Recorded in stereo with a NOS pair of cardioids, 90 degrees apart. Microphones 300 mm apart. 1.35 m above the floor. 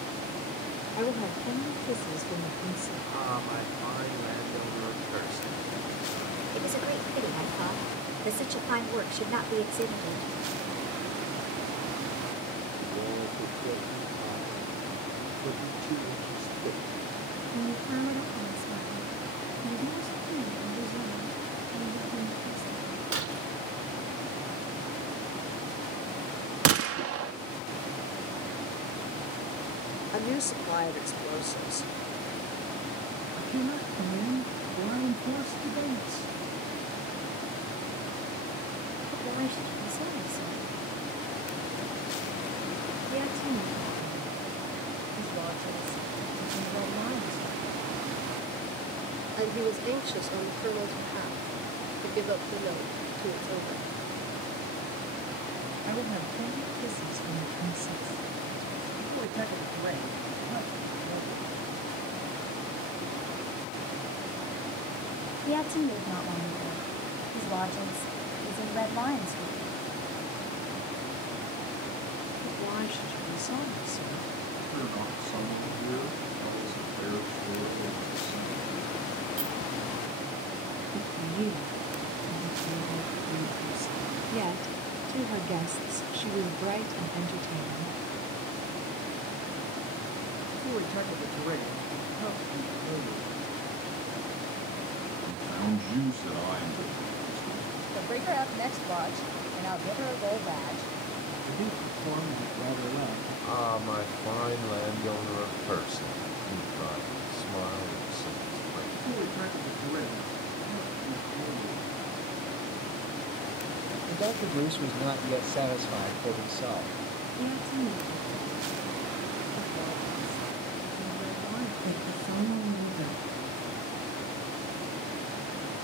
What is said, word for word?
I will have tender kisses from the princess. Ah, my fine landowner person. It is a great pity, I thought, that such a fine work should not be exhibited. Walls were floating high, twenty-two inches thick. When the flower of ice level, it is most clean and designed, and the princess. A new supply of explosives. I cannot command or enforce debates. But why should you say so? The acting his lodges and well minds. And he was anxious on the colonel's behalf to give up the note to its owner. I will have twenty kisses from the princess. Before we tackle the terrain, the acting moved not long ago. His lodgings is in Red Lion Street. But why should you be sorry, sir? You're not someone here. That was a fair story of the sun. But for you, and for her grievers. Yet, to her guests, she was bright and entertaining. Before we tackle the terrain, how do you know you? Found you, said I, and so bring her up next watch, and I'll give her a gold badge. The Duke performed it rather well. Ah, my fine landowner of person, he cried, smiling and said, before we tackle the terrain, how do you know you? Doctor Bruce was not yet satisfied for himself. Yeah, it's me. Someone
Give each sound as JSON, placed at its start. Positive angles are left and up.
{"t": 1.0, "sound": "a woman speaking", "azimuth_deg": 20, "distance_m": 0.6}
{"t": 3.1, "sound": "a man speaking", "azimuth_deg": -55, "distance_m": 1.0}
{"t": 6.5, "sound": "a woman speaking", "azimuth_deg": -55, "distance_m": 1.2}
{"t": 12.8, "sound": "a man speaking", "azimuth_deg": -55, "distance_m": 0.9}
{"t": 17.5, "sound": "a woman speaking", "azimuth_deg": -65, "distance_m": 1.7}
{"t": 23.1, "sound": "breaking glass", "azimuth_deg": -65, "distance_m": 2.0}
{"t": 26.6, "sound": "a gunshot", "azimuth_deg": -55, "distance_m": 0.6}
{"t": 30.1, "sound": "a woman speaking", "azimuth_deg": 35, "distance_m": 0.6}
{"t": 33.4, "sound": "a man speaking", "azimuth_deg": -65, "distance_m": 1.8}
{"t": 39.1, "sound": "a woman speaking", "azimuth_deg": -25, "distance_m": 0.8}
{"t": 43.1, "sound": "a woman speaking", "azimuth_deg": -45, "distance_m": 1.1}
{"t": 49.4, "sound": "a woman speaking", "azimuth_deg": -35, "distance_m": 0.9}
{"t": 55.9, "sound": "a woman speaking", "azimuth_deg": -30, "distance_m": 0.9}
{"t": 59.0, "sound": "a man speaking", "azimuth_deg": -45, "distance_m": 1.2}
{"t": 65.5, "sound": "a woman speaking", "azimuth_deg": 5, "distance_m": 0.7}
{"t": 72.4, "sound": "a woman speaking", "azimuth_deg": 55, "distance_m": 0.6}
{"t": 74.6, "sound": "a man speaking", "azimuth_deg": -65, "distance_m": 1.6}
{"t": 79.4, "sound": "a clink", "azimuth_deg": -60, "distance_m": 1.8}
{"t": 80.9, "sound": "a woman speaking", "azimuth_deg": -60, "distance_m": 1.8}
{"t": 84.3, "sound": "a woman speaking", "azimuth_deg": -25, "distance_m": 0.6}
{"t": 90.5, "sound": "a man speaking", "azimuth_deg": -55, "distance_m": 1.5}
{"t": 95.2, "sound": "a man speaking", "azimuth_deg": -65, "distance_m": 1.8}
{"t": 97.9, "sound": "a woman speaking", "azimuth_deg": -10, "distance_m": 0.7}
{"t": 101.5, "sound": "a man speaking", "azimuth_deg": -50, "distance_m": 1.4}
{"t": 103.4, "sound": "a man speaking", "azimuth_deg": 15, "distance_m": 0.7}
{"t": 108.9, "sound": "a man speaking", "azimuth_deg": -65, "distance_m": 1.9}
{"t": 114.1, "sound": "a man speaking", "azimuth_deg": -20, "distance_m": 0.7}
{"t": 117.4, "sound": "a woman speaking", "azimuth_deg": -60, "distance_m": 1.9}
{"t": 121.8, "sound": "a woman speaking", "azimuth_deg": -55, "distance_m": 1.6}